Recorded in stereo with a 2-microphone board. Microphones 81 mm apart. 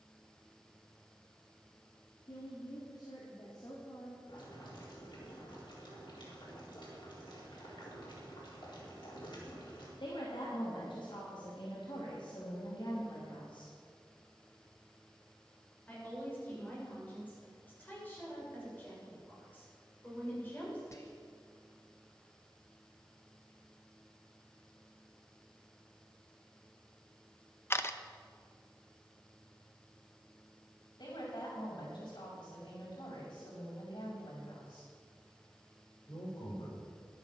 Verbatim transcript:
They were at that moment just opposite Game of Torres, so they know the item whereabouts. I always keep my conscience as tight shut up as a jack-in box, for when it jumps me. They were at that moment just opposite Game of Torres, so they know the item whereabouts. No comment.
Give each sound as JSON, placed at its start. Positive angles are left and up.
{"t": 2.3, "sound": "a woman speaking", "side_deg": 55, "distance_m": 2.5}
{"t": 4.3, "sound": "boiling", "side_deg": 70, "distance_m": 4.0}
{"t": 10.0, "sound": "a woman speaking", "side_deg": 80, "distance_m": 2.5}
{"t": 15.9, "sound": "a woman speaking", "side_deg": 20, "distance_m": 6.5}
{"t": 20.9, "sound": "whispering", "side_deg": 35, "distance_m": 0.6}
{"t": 27.7, "sound": "a camera shutter", "side_deg": 30, "distance_m": 0.6}
{"t": 31.0, "sound": "a woman speaking", "side_deg": 70, "distance_m": 5.5}
{"t": 36.1, "sound": "a man speaking", "side_deg": 65, "distance_m": 5.0}